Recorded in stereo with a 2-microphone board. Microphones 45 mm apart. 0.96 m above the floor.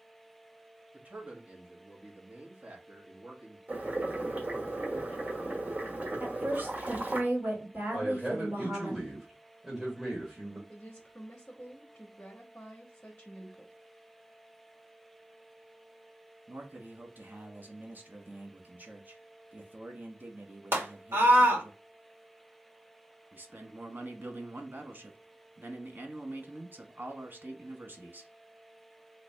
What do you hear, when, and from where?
0.9 s a man speaking: 30° right (ahead or behind), 1.4 m
3.7 s boiling: 35° right (ahead or behind), 1.3 m
6.2 s a woman speaking: 40° right (ahead or behind), 2.5 m
7.9 s a man speaking: 5° right (ahead or behind), 2.0 m
10.7 s a woman speaking: 25° left (ahead or behind), 0.8 m
16.5 s a man speaking: 45° right (ahead or behind), 1.1 m
20.7 s a scream: 60° right (ahead or behind), 2 m
23.3 s a man speaking: 50° right (ahead or behind), 1.0 m